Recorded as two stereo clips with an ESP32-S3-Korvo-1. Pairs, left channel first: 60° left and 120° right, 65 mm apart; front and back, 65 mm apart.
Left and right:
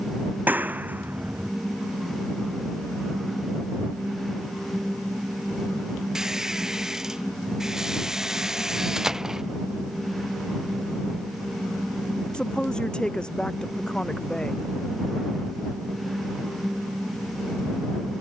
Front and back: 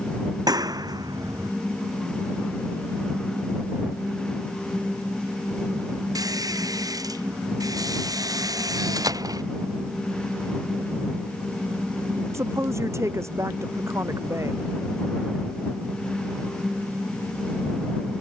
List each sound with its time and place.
0.5 s a clap: 175° left
6.2 s a squeak: 160° left
12.3 s a woman speaking: 140° left